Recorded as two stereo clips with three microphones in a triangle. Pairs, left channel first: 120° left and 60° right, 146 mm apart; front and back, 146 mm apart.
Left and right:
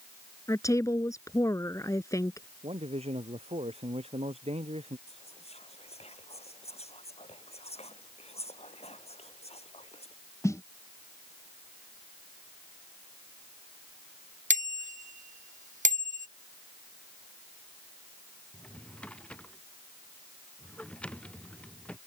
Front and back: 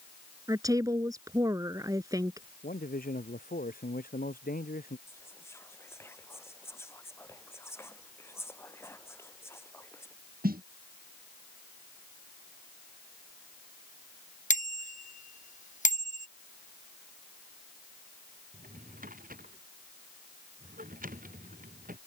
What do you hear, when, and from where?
0.5 s a woman speaking: 155° left
2.6 s a man speaking: 15° right
5.1 s whispering: 75° left
10.4 s a snare drum: 170° right
14.5 s a bicycle bell: 30° right
18.5 s a drawer: 160° right